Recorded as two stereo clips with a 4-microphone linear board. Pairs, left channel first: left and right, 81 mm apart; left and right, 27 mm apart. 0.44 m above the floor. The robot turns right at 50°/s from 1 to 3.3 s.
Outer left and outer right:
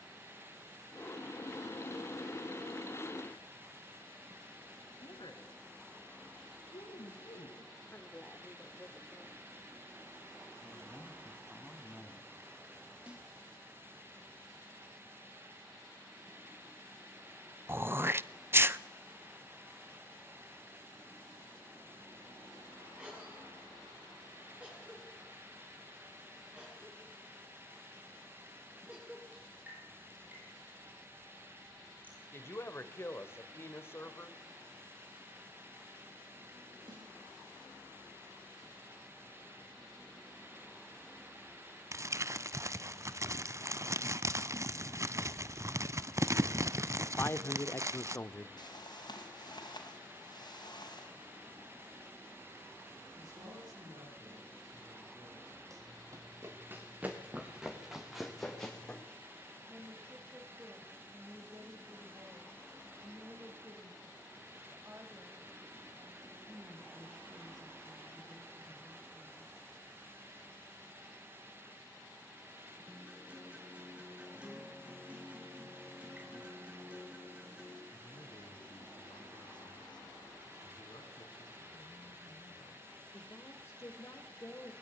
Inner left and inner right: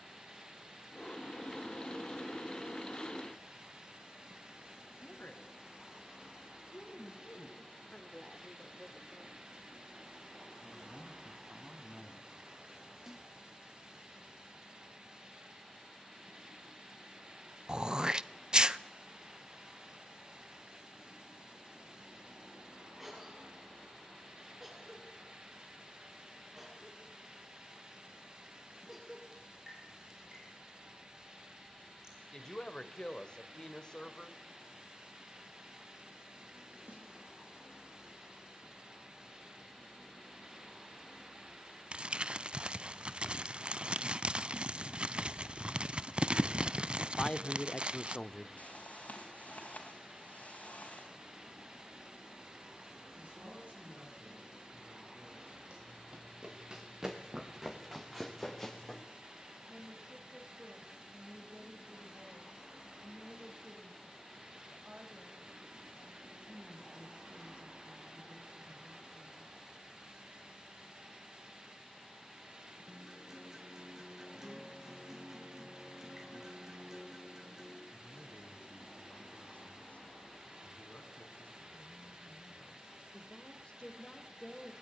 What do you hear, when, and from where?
5.0 s a woman speaking: 70° left (ahead or behind), 3 m
7.9 s a woman speaking: 20° left (ahead or behind), 1.3 m
10.6 s a man speaking: centre (ahead or behind), 3.5 m
13.1 s a snare drum: 15° right (ahead or behind), 2 m
17.7 s throat clearing: 30° right (ahead or behind), 0.5 m
23.0 s a cough: 10° right (ahead or behind), 6.5 m
29.3 s dripping: 20° right (ahead or behind), 8 m
32.3 s a woman speaking: 30° left (ahead or behind), 1.7 m
36.9 s a snare drum: 75° right (ahead or behind), 9 m
41.9 s crumpling: 40° right (ahead or behind), 0.5 m
47.2 s a man speaking: 30° left (ahead or behind), 0.8 m
48.6 s a whoosh: 60° left (ahead or behind), 3.5 m
53.2 s a man speaking: 65° right (ahead or behind), 7.5 m
55.7 s running footsteps: 40° right (ahead or behind), 3.5 m; by 59.0 s 10° left (ahead or behind), 4 m
59.7 s a woman speaking: 30° right (ahead or behind), 2.5 m
66.3 s a woman speaking: 50° right (ahead or behind), 5 m
72.9 s a guitar: 15° right (ahead or behind), 5 m
77.9 s a man speaking: 65° left (ahead or behind), 4 m
83.1 s a woman speaking: 35° left (ahead or behind), 2 m